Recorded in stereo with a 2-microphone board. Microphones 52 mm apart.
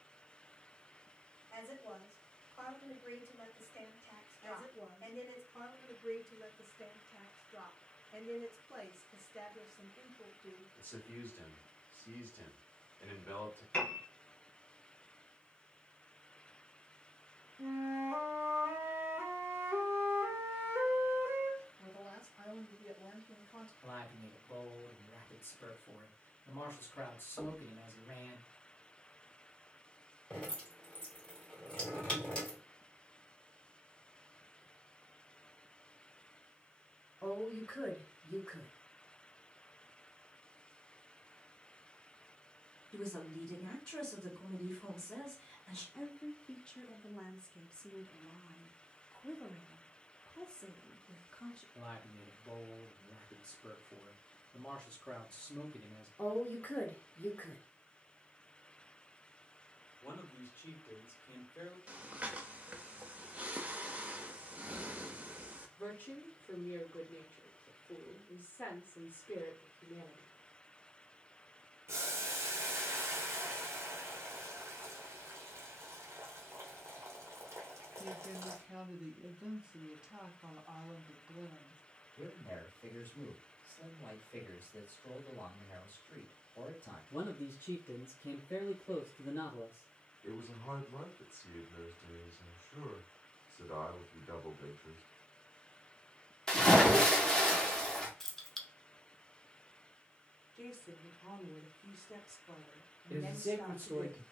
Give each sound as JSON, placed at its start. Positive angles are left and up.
{"t": 1.5, "sound": "a woman speaking", "side_deg": 50, "distance_m": 2.0}
{"t": 4.4, "sound": "a woman speaking", "side_deg": 5, "distance_m": 1.1}
{"t": 10.8, "sound": "a man speaking", "side_deg": 35, "distance_m": 1.8}
{"t": 13.7, "sound": "a piano", "side_deg": 25, "distance_m": 2.0}
{"t": 17.6, "sound": "a flute", "side_deg": -55, "distance_m": 0.7}
{"t": 21.8, "sound": "a woman speaking", "side_deg": 20, "distance_m": 2.0}
{"t": 23.8, "sound": "a man speaking", "side_deg": 50, "distance_m": 1.8}
{"t": 27.4, "sound": "knocking", "side_deg": 35, "distance_m": 1.9}
{"t": 30.3, "sound": "dripping", "side_deg": 20, "distance_m": 2.0}
{"t": 37.2, "sound": "a woman speaking", "side_deg": 30, "distance_m": 2.0}
{"t": 42.9, "sound": "a woman speaking", "side_deg": 15, "distance_m": 2.0}
{"t": 45.9, "sound": "a woman speaking", "side_deg": 20, "distance_m": 0.7}
{"t": 51.8, "sound": "a man speaking", "side_deg": 15, "distance_m": 0.8}
{"t": 56.2, "sound": "a woman speaking", "side_deg": 35, "distance_m": 0.9}
{"t": 60.0, "sound": "a man speaking", "side_deg": 45, "distance_m": 1.7}
{"t": 61.9, "sound": "breathing", "side_deg": -25, "distance_m": 0.5}
{"t": 65.8, "sound": "a woman speaking", "side_deg": 35, "distance_m": 0.9}
{"t": 71.9, "sound": "boiling", "side_deg": -60, "distance_m": 0.9}
{"t": 78.0, "sound": "a woman speaking", "side_deg": -20, "distance_m": 0.8}
{"t": 82.2, "sound": "a man speaking", "side_deg": 35, "distance_m": 1.8}
{"t": 87.1, "sound": "a man speaking", "side_deg": 55, "distance_m": 1.1}
{"t": 90.2, "sound": "a man speaking", "side_deg": 35, "distance_m": 2.0}
{"t": 96.5, "sound": "a splash", "side_deg": 15, "distance_m": 0.8}
{"t": 98.2, "sound": "keys jangling", "side_deg": 10, "distance_m": 0.6}
{"t": 100.5, "sound": "a woman speaking", "side_deg": 5, "distance_m": 1.3}
{"t": 103.1, "sound": "a man speaking", "side_deg": -40, "distance_m": 1.0}